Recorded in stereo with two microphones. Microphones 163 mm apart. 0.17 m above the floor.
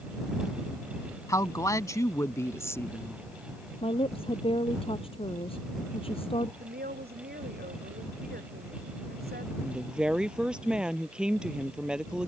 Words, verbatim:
How glad you would be to see them. My lips had barely touched hers when she started. The meal was nearly over when Peter came in and said, "I'm the very first man who came to him for medical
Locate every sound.
1.3 s a woman speaking: 20° left (ahead or behind); by 3.2 s 15° left (ahead or behind)
3.8 s a woman speaking: 35° left (ahead or behind)
6.6 s a woman speaking: 65° right (ahead or behind)
9.6 s a woman speaking: 5° right (ahead or behind)